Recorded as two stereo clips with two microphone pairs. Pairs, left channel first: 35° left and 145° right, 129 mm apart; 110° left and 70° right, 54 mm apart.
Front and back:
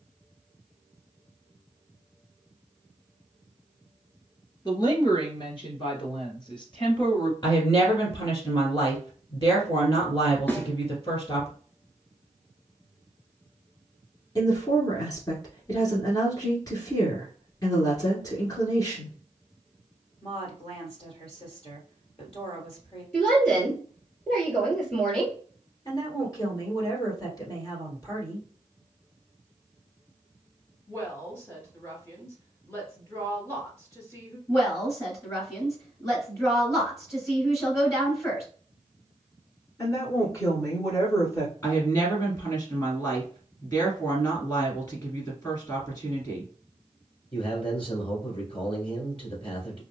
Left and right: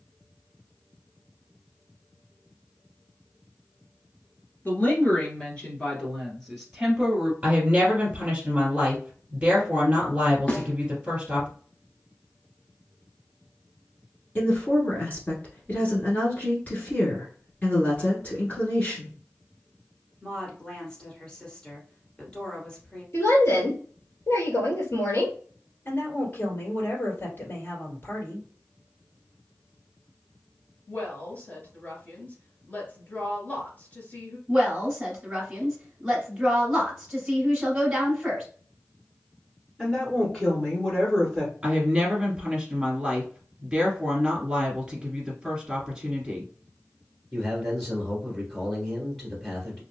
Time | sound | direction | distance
4.7 | a woman speaking | 70° left | 1.6 m
7.4 | a woman speaking | 10° right | 1.7 m
10.5 | a snare drum | 95° left | 0.8 m
14.3 | a woman speaking | 75° left | 1.3 m
20.2 | a woman speaking | 35° left | 1.9 m
23.1 | a woman speaking | 115° left | 2.0 m
25.9 | a woman speaking | 80° left | 2 m
30.9 | a woman speaking | 90° left | 1.7 m
34.5 | a woman speaking | 5° left | 1.6 m
39.8 | a woman speaking | 50° left | 1.7 m
41.6 | a woman speaking | 5° right | 1.9 m
47.3 | a man speaking | 25° left | 1.9 m